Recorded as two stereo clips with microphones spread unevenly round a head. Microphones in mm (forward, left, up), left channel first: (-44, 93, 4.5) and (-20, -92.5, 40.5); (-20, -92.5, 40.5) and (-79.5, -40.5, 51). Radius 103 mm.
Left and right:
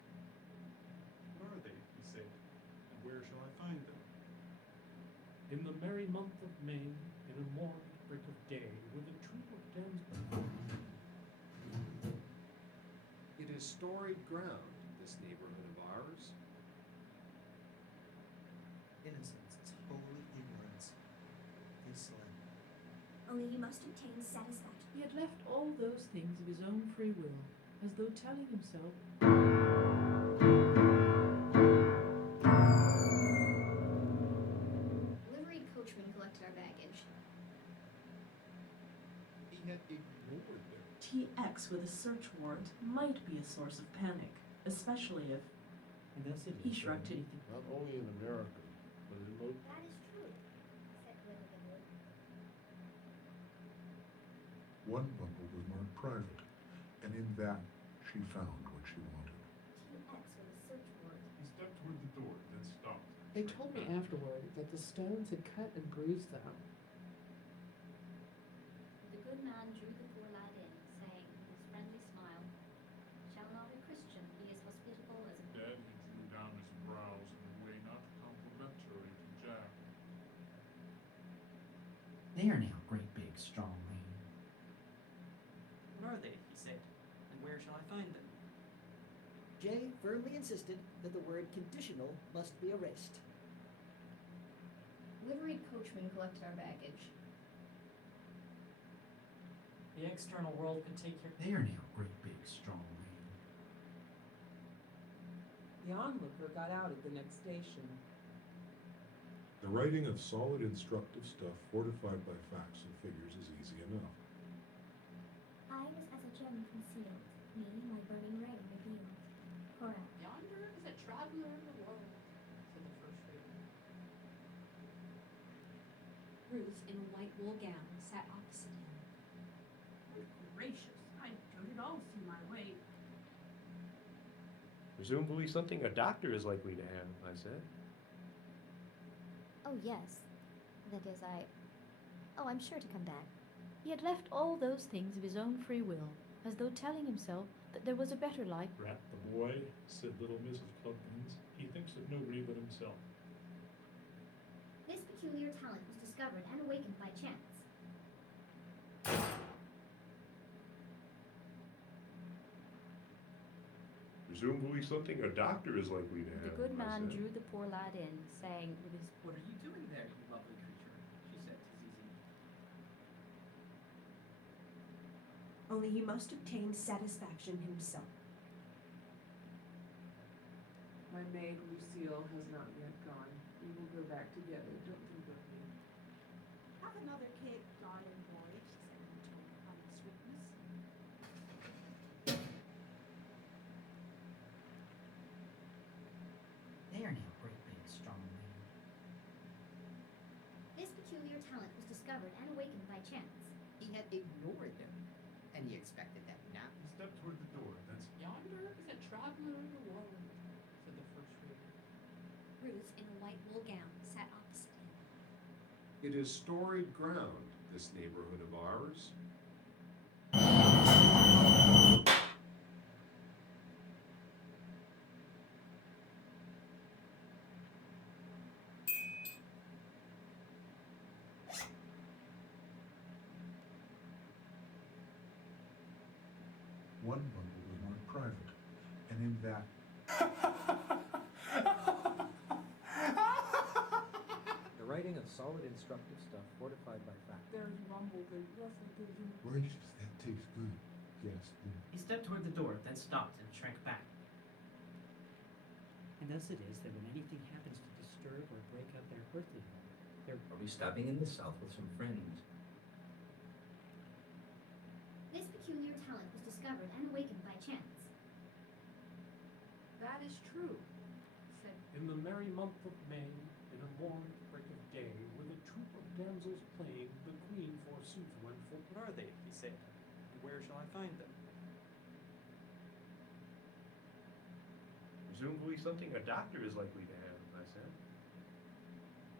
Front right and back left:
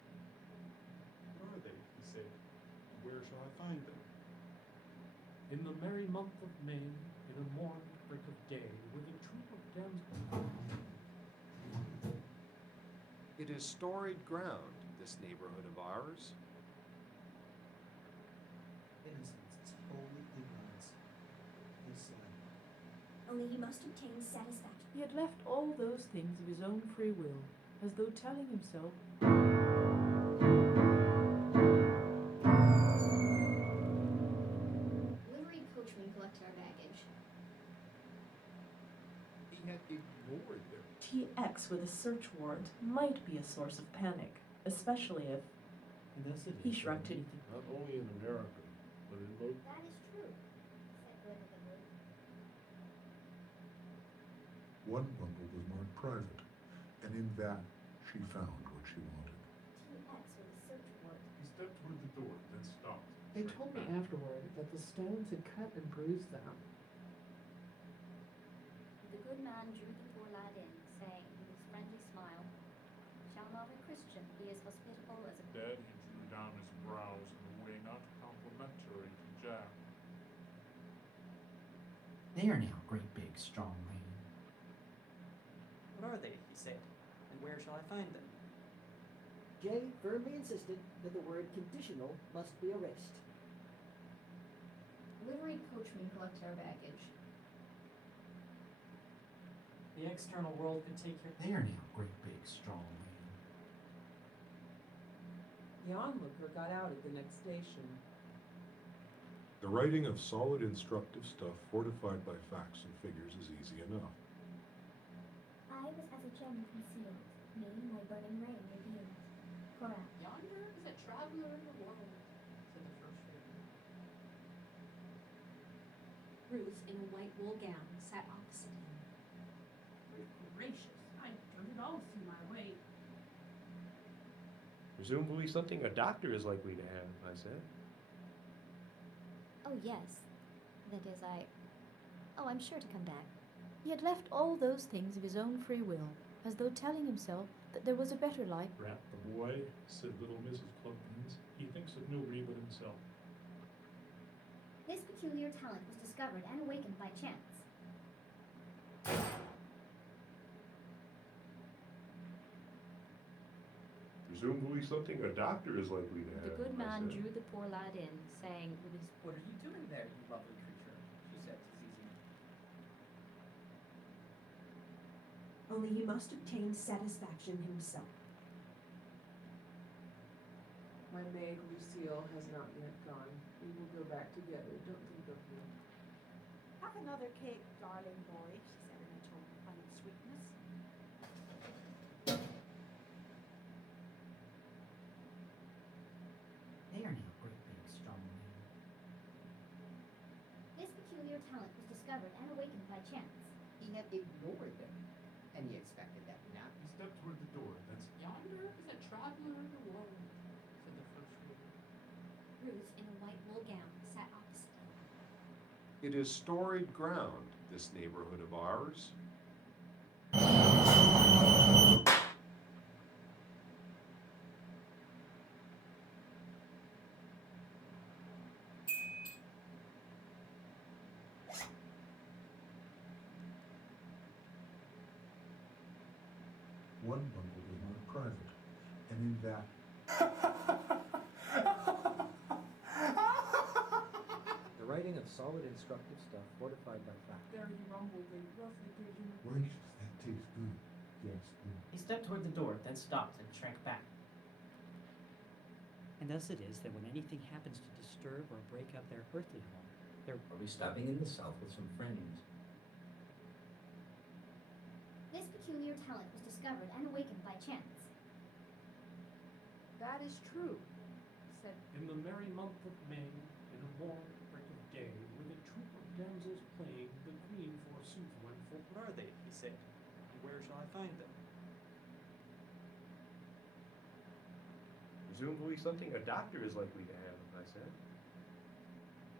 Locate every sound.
1.3 s a man speaking: 5° left, 1.7 m; by 4.1 s 105° right, 0.7 m
5.5 s a man speaking: 20° right, 0.7 m
10.1 s a drawer: 20° left, 2 m
13.4 s a man speaking: 125° right, 0.7 m
19.0 s a man speaking: 105° left, 0.8 m
23.3 s a woman speaking: 50° right, 2.0 m
24.9 s a woman speaking: 65° right, 0.6 m
29.2 s a piano: 110° left, 0.7 m
35.2 s a woman speaking: 110° left, 1.3 m
39.5 s a man speaking: 50° right, 0.6 m
41.0 s a woman speaking: 105° right, 1.4 m
46.1 s a man speaking: 15° right, 0.7 m
47.5 s a man speaking: 85° left, 0.7 m
49.6 s a woman speaking: straight ahead, 1.7 m
54.8 s a man speaking: 170° right, 1.1 m
59.8 s a woman speaking: 15° left, 2 m
61.4 s a man speaking: 30° right, 1.8 m
63.3 s a woman speaking: 45° left, 0.7 m
69.0 s a woman speaking: 95° right, 1.3 m
75.5 s a man speaking: 95° right, 1.0 m
82.3 s a man speaking: 155° right, 1.6 m
86.0 s a man speaking: 80° right, 1.0 m
89.6 s a man speaking: 65° left, 0.9 m
95.2 s a woman speaking: 15° left, 2 m
100.0 s a man speaking: 10° left, 2 m
101.4 s a man speaking: 55° right, 2 m
105.8 s a woman speaking: 15° right, 0.8 m
109.6 s a man speaking: 90° right, 0.8 m
115.7 s a woman speaking: 30° left, 1.8 m
120.2 s a woman speaking: 5° right, 1.6 m
126.5 s a woman speaking: 155° right, 1.2 m
130.1 s a woman speaking: 20° left, 2.5 m
135.0 s a man speaking: 155° left, 0.5 m
139.6 s a woman speaking: 165° left, 0.5 m
143.8 s a woman speaking: 175° right, 0.5 m
148.8 s a man speaking: 135° left, 1.2 m
154.9 s a woman speaking: 95° right, 1.1 m
159.0 s a gunshot: straight ahead, 0.6 m
164.3 s a man speaking: 105° left, 1.0 m
166.3 s a woman speaking: 40° left, 0.5 m
169.2 s a man speaking: 85° right, 1.6 m
175.7 s a woman speaking: 15° left, 1.2 m
181.1 s a woman speaking: straight ahead, 2 m
186.8 s a woman speaking: 105° right, 1.1 m
191.2 s keys jangling: 30° right, 1.5 m
196.9 s a man speaking: 15° left, 2 m
200.8 s a woman speaking: 100° left, 0.8 m
203.8 s a man speaking: 85° left, 0.9 m
206.8 s a man speaking: straight ahead, 1.1 m
208.2 s a woman speaking: 20° right, 0.9 m
212.6 s a woman speaking: 110° left, 0.9 m
216.0 s a man speaking: 115° right, 1.1 m
220.3 s a fire alarm: 170° left, 1.6 m
222.1 s a clap: 25° right, 0.6 m
228.9 s a chime: 20° left, 1.9 m
231.5 s a zipper: 25° left, 2.0 m
237.0 s a man speaking: 5° left, 1.9 m
240.1 s laughter: straight behind, 1.0 m
244.8 s a man speaking: straight behind, 0.5 m
247.5 s a woman speaking: 50° left, 0.8 m
249.4 s a man speaking: 30° left, 0.7 m
251.9 s a man speaking: 70° right, 1.7 m
256.2 s a man speaking: 115° right, 0.6 m
260.5 s a man speaking: 35° right, 1.8 m
265.3 s a woman speaking: 45° right, 1.7 m
270.0 s a woman speaking: 70° right, 0.6 m
271.9 s a man speaking: 50° left, 1.0 m
278.9 s a man speaking: 135° left, 0.7 m
285.3 s a man speaking: 85° right, 1.1 m